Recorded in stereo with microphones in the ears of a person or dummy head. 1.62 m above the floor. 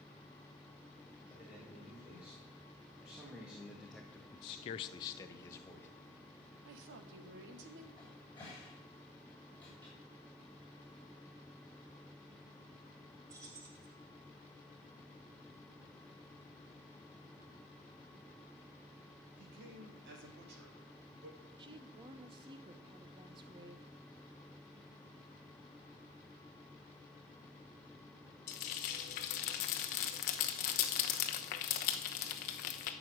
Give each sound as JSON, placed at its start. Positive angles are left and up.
{"t": 1.3, "sound": "a man speaking", "side_deg": -5, "distance_m": 5.0}
{"t": 6.7, "sound": "a woman speaking", "side_deg": -70, "distance_m": 1.4}
{"t": 8.0, "sound": "a cupboard door", "side_deg": 15, "distance_m": 6.0}
{"t": 13.3, "sound": "keys jangling", "side_deg": -15, "distance_m": 0.7}
{"t": 19.4, "sound": "a man speaking", "side_deg": -60, "distance_m": 2.5}
{"t": 21.6, "sound": "a woman speaking", "side_deg": -30, "distance_m": 0.9}
{"t": 28.5, "sound": "frying", "side_deg": 45, "distance_m": 0.9}